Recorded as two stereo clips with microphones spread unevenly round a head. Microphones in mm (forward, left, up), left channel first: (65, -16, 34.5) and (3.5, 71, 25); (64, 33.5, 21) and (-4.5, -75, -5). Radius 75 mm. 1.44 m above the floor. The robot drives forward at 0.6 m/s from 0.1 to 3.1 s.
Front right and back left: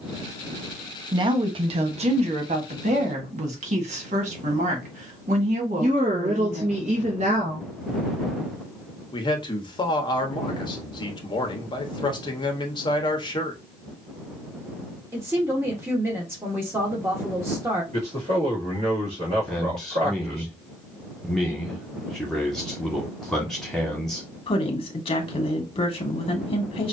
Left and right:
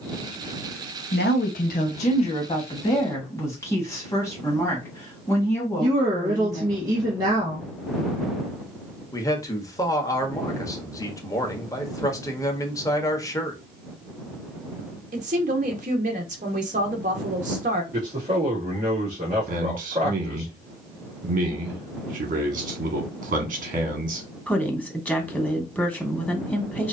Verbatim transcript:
Now we can tell Ginger about the bear, was Keith's first remark when he awoke. You are a riddle to me even now. We had to thaw our moccasins each morning by thrusting them inside our shirt. It seemed only a few minutes when we saw the buffalo start. It's the fellow who knows enough and about practice. Me, me, she raised little clenched hands. Puddings, ejaculated Bertram with an impatient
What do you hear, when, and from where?
1.1 s a woman speaking: 80° left, 1.2 m; by 6.7 s 130° left, 1.5 m
5.8 s a woman speaking: 165° left, 1.1 m
9.1 s a man speaking: 10° right, 1.1 m
15.1 s a woman speaking: 160° right, 1.2 m
17.9 s a man speaking: 165° left, 2 m
19.5 s a man speaking: 145° right, 1.5 m
24.5 s a woman speaking: 20° right, 1.3 m